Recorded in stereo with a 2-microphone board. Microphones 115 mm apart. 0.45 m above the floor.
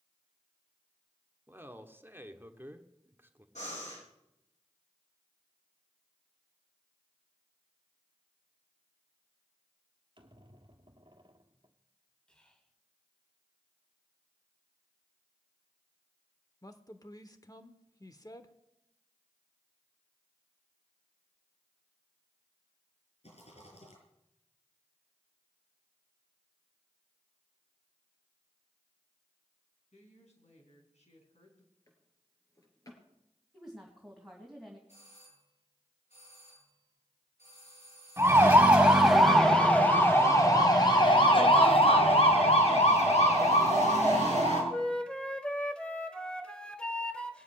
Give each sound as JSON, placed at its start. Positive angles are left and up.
{"t": 1.5, "sound": "a man speaking", "side_deg": -20, "distance_m": 1.1}
{"t": 3.5, "sound": "breathing", "side_deg": 85, "distance_m": 6.5}
{"t": 10.2, "sound": "a squeak", "side_deg": -45, "distance_m": 1.6}
{"t": 12.3, "sound": "whispering", "side_deg": 5, "distance_m": 2.5}
{"t": 16.6, "sound": "a man speaking", "side_deg": 30, "distance_m": 1.0}
{"t": 23.2, "sound": "a rattle", "side_deg": 65, "distance_m": 6.5}
{"t": 29.9, "sound": "a woman speaking", "side_deg": 70, "distance_m": 4.5}
{"t": 31.9, "sound": "a drawer", "side_deg": 30, "distance_m": 3.5}
{"t": 33.5, "sound": "a woman speaking", "side_deg": 0, "distance_m": 2.5}
{"t": 34.9, "sound": "a doorbell", "side_deg": 70, "distance_m": 9.0}
{"t": 38.2, "sound": "a siren", "side_deg": -20, "distance_m": 3.5}
{"t": 44.7, "sound": "a flute", "side_deg": 10, "distance_m": 1.3}